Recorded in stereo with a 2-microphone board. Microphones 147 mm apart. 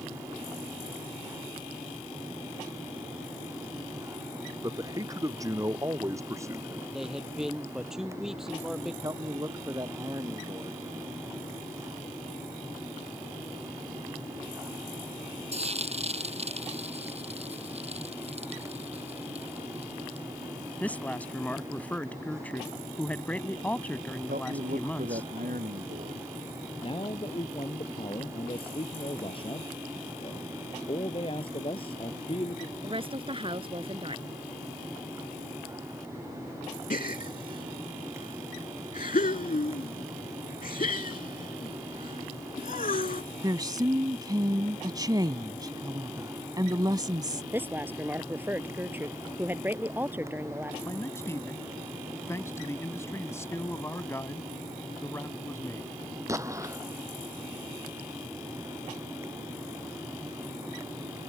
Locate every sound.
4.6 s a man speaking: 25° right (ahead or behind); by 6.9 s 20° right (ahead or behind)
6.9 s a man speaking: 5° right (ahead or behind)
9.0 s a man speaking: 25° right (ahead or behind)
15.5 s frying: 45° right (ahead or behind)
20.8 s a woman speaking: 10° left (ahead or behind)
24.3 s a man speaking: 75° right (ahead or behind)
26.8 s a man speaking: 40° left (ahead or behind)
32.8 s a woman speaking: 35° right (ahead or behind)
36.9 s a gasp: 65° left (ahead or behind)
43.4 s a woman speaking: 25° right (ahead or behind)
47.5 s a woman speaking: 15° right (ahead or behind)
50.9 s a man speaking: 20° left (ahead or behind)
56.3 s an explosion: 20° right (ahead or behind)